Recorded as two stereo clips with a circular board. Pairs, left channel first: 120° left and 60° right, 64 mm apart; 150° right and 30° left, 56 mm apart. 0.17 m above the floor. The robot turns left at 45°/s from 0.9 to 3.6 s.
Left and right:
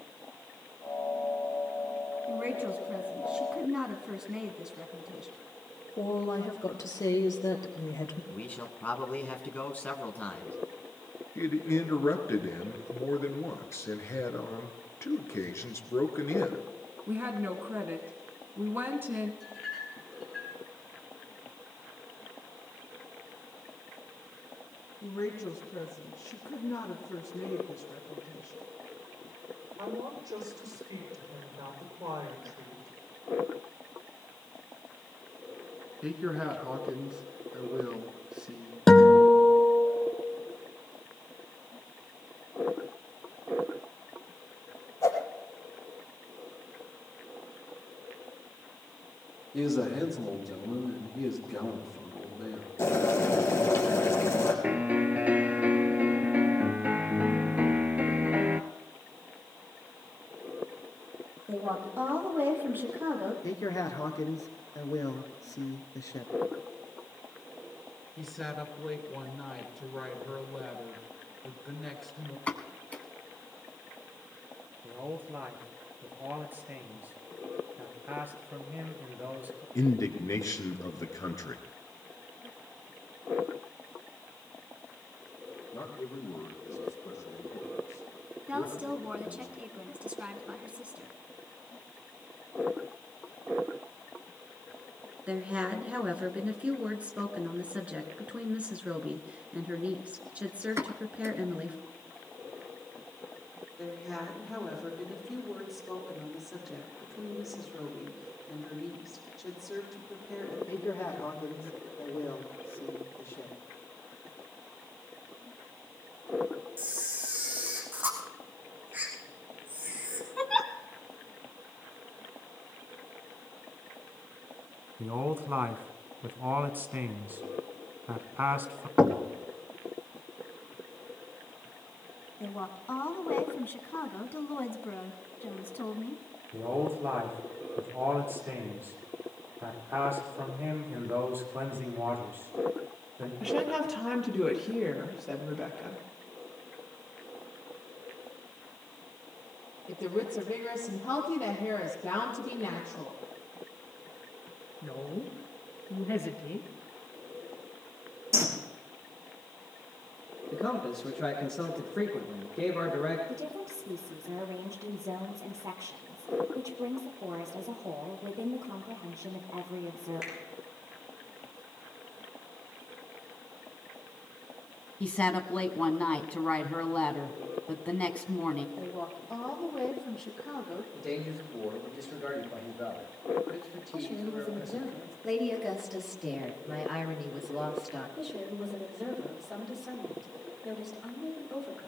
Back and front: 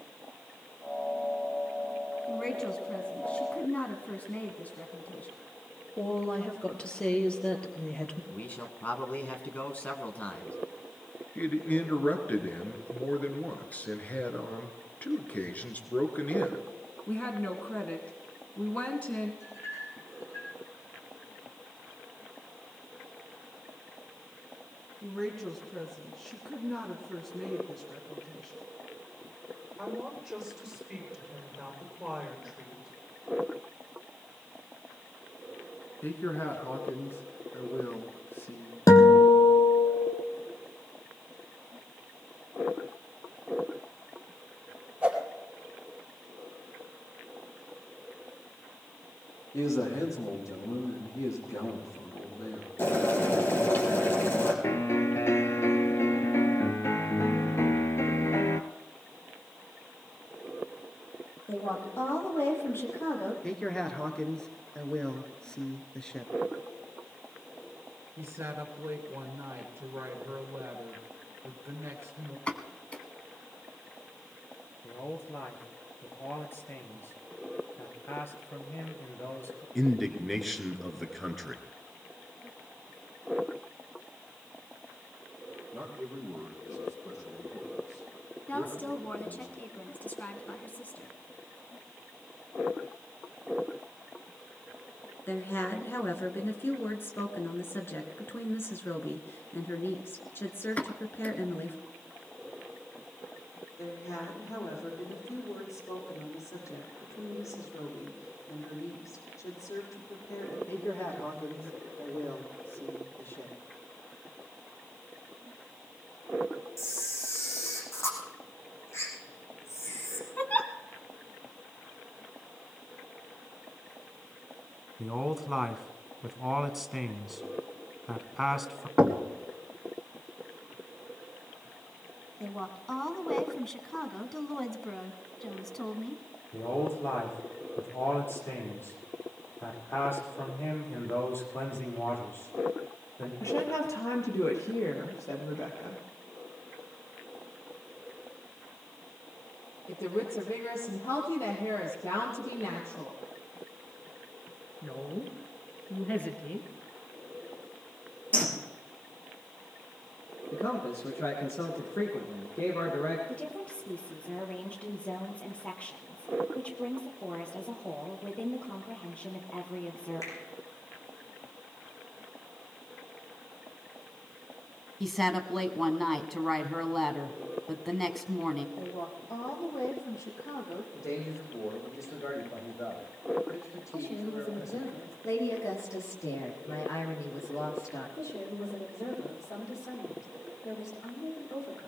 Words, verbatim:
In Rachel's presence, she could not have first made this recantation. All I have got to say is that we had... We shall probably have to go several times. He had interrupted him more than once and had on two occasions broken in. We had no credit. We went in... In Rachel's presence, she could not have first made this recantation. I want just to speak to him about the choir treat. Take your hat, Hawkins. I will see you. He is a handsome old gentleman, and he is gallant for an old man. They walked all the way from Chicago. Take your hat, Hawkins. I will see the shepherd. He sat up late one night to write her a letter, but the next morning... The old life, with all its stains, had passed from him in those... Indignation of the country. Not every word is of special importance. Belle still wore the checked apron as described by her sister. There had, however, been a few words spoken on the subject between Missus Roby and her niece, which had served to prepare Emily. There had, however, been a few words spoken on the subject between Missus Roby and her niece, which had served to prepare Emily. Take your hat, Hawkins. I will see the shed. The old life, with all its stains, had passed from... They walked all the way from Chicago to Lloydsboro, Jones told me. The old life, with all its stains, had passed from him in those cleansing waters. Then... I shan't have time to do it here, said Rebecca. If the roots are vigorous and healthy, the hair is bound to be natural. No, you hesitate. The compass, which I consulted frequently, gave our direct... The different species are arranged in zones and sections, which brings the forest as a whole within the comprehension of every observer. He sat up late one night to write her a letter, but the next morning... They walked all the way from Chicago. The dangers of war were disregarded by his daughter. Fisher, who was an observer. Lady Augusta stared. My irony was lost on. Fisher, who was an observer of some discernment, noticed under the overcoat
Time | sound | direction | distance
2.3 | a woman speaking | 70° right | 1.6 m
6.0 | a woman speaking | 140° left | 3 m
8.3 | a man speaking | 170° left | 2.0 m
11.3 | a man speaking | 155° left | 2.5 m
17.1 | a woman speaking | 100° right | 2 m
19.4 | a clink | 150° right | 6.5 m
25.0 | a woman speaking | 125° left | 2 m
29.8 | a woman speaking | 60° right | 9 m
36.0 | a man speaking | 130° right | 2.5 m
38.9 | a guitar | 155° right | 1.5 m
45.0 | a whoosh | 95° left | 4.5 m
49.5 | a man speaking | 145° right | 6.5 m
52.8 | boiling | 165° left | 4.5 m
54.6 | a piano | 125° right | 0.8 m
61.5 | a woman speaking | 115° right | 5.5 m
63.4 | a man speaking | 135° left | 2 m
68.2 | a woman speaking | 35° left | 2.5 m
72.5 | a pop | 170° left | 1.4 m
74.8 | a man speaking | 115° right | 3 m
79.8 | a man speaking | 120° left | 2 m
85.7 | a man speaking | 115° left | 3.5 m
88.5 | a woman speaking | 115° right | 1.7 m
95.3 | a woman speaking | 125° right | 2.5 m
100.8 | a pop | 95° right | 1.2 m
103.8 | a woman speaking | 145° right | 7.5 m
110.7 | a man speaking | 170° left | 5.5 m
116.8 | a camera shutter | 120° right | 4 m
120.4 | a giggle | 170° right | 1.7 m
125.0 | a man speaking | 55° right | 1.3 m
129.0 | knocking | 5° right | 1.5 m
132.4 | a woman speaking | 130° left | 1.4 m
136.5 | a man speaking | 110° right | 6 m
143.4 | a woman speaking | 140° right | 4.5 m
149.9 | a woman speaking | straight behind | 4.5 m
154.8 | a woman speaking | 155° left | 2.5 m
158.3 | a bird | 90° right | 3.5 m
160.5 | a man speaking | 165° right | 2.5 m
163.3 | a woman speaking | 85° right | 3.5 m
170.2 | a finger snap | 140° right | 9 m
175.0 | a woman speaking | 125° left | 1.1 m
178.8 | a woman speaking | 160° right | 5 m
180.9 | a man speaking | 150° right | 10 m
183.9 | a woman speaking | 155° right | 6.5 m
185.2 | a woman speaking | 145° right | 4.5 m
188.2 | a woman speaking | 145° right | 7 m